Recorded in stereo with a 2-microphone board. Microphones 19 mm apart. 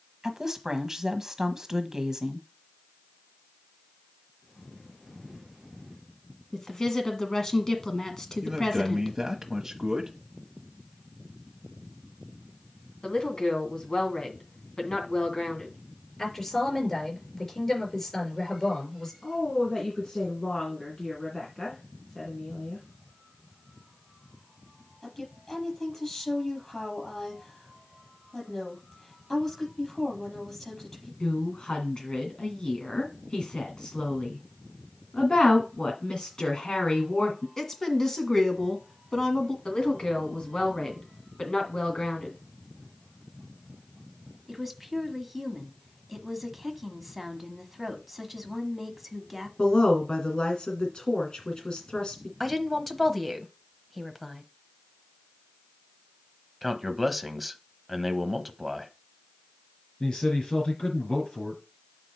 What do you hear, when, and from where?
0.2 s a woman speaking: 25° right (ahead or behind), 1.3 m
6.5 s a woman speaking: 30° left (ahead or behind), 1.7 m
8.4 s a man speaking: 15° right (ahead or behind), 1.1 m
13.0 s a woman speaking: 50° left (ahead or behind), 2.5 m
16.2 s a woman speaking: 30° left (ahead or behind), 4.5 m
19.2 s a woman speaking: 45° left (ahead or behind), 2.5 m
25.0 s a woman speaking: 25° left (ahead or behind), 5.5 m
31.2 s a woman speaking: 55° left (ahead or behind), 1.9 m
37.6 s a woman speaking: 30° left (ahead or behind), 2 m
39.6 s a woman speaking: 55° left (ahead or behind), 2.5 m
44.5 s a woman speaking: 5° right (ahead or behind), 1.6 m
49.6 s a woman speaking: 60° left (ahead or behind), 2 m
52.4 s a woman speaking: 5° left (ahead or behind), 1.0 m
56.6 s a man speaking: 5° right (ahead or behind), 1.0 m
60.0 s a man speaking: 65° left (ahead or behind), 4 m